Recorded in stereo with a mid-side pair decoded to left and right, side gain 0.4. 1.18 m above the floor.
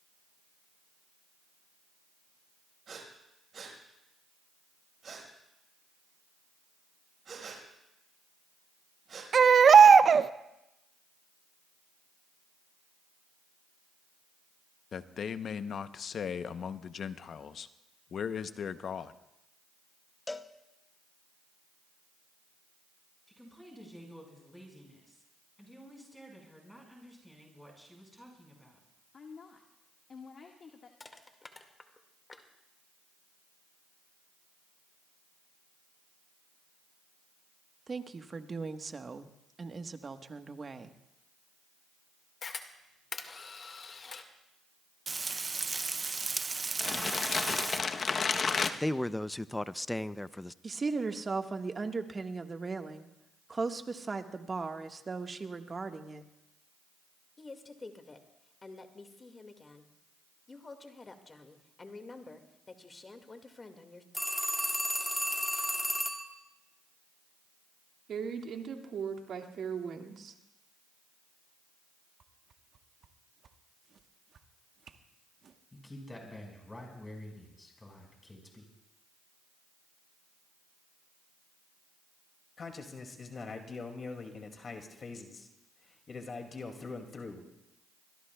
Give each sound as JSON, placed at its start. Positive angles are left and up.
{"t": 2.9, "sound": "breathing", "azimuth_deg": -50, "distance_m": 5.0}
{"t": 9.3, "sound": "a baby crying", "azimuth_deg": -45, "distance_m": 0.6}
{"t": 14.9, "sound": "a man speaking", "azimuth_deg": 60, "distance_m": 0.8}
{"t": 20.3, "sound": "a cowbell", "azimuth_deg": 20, "distance_m": 0.9}
{"t": 23.3, "sound": "a woman speaking", "azimuth_deg": 5, "distance_m": 5.0}
{"t": 29.1, "sound": "a woman speaking", "azimuth_deg": 50, "distance_m": 1.7}
{"t": 31.0, "sound": "crushing", "azimuth_deg": 25, "distance_m": 2.0}
{"t": 37.9, "sound": "a woman speaking", "azimuth_deg": -35, "distance_m": 1.3}
{"t": 42.4, "sound": "a camera shutter", "azimuth_deg": 50, "distance_m": 1.8}
{"t": 45.1, "sound": "frying", "azimuth_deg": -30, "distance_m": 0.5}
{"t": 46.8, "sound": "crumpling", "azimuth_deg": 50, "distance_m": 1.0}
{"t": 48.8, "sound": "a man speaking", "azimuth_deg": 10, "distance_m": 0.6}
{"t": 50.6, "sound": "a woman speaking", "azimuth_deg": -30, "distance_m": 1.6}
{"t": 57.4, "sound": "a woman speaking", "azimuth_deg": 30, "distance_m": 2.0}
{"t": 64.1, "sound": "a phone ringing", "azimuth_deg": 5, "distance_m": 2.5}
{"t": 68.1, "sound": "a woman speaking", "azimuth_deg": -65, "distance_m": 2.0}
{"t": 72.2, "sound": "a whoosh", "azimuth_deg": -55, "distance_m": 1.1}
{"t": 75.7, "sound": "a man speaking", "azimuth_deg": 20, "distance_m": 5.0}
{"t": 82.6, "sound": "a man speaking", "azimuth_deg": 45, "distance_m": 2.5}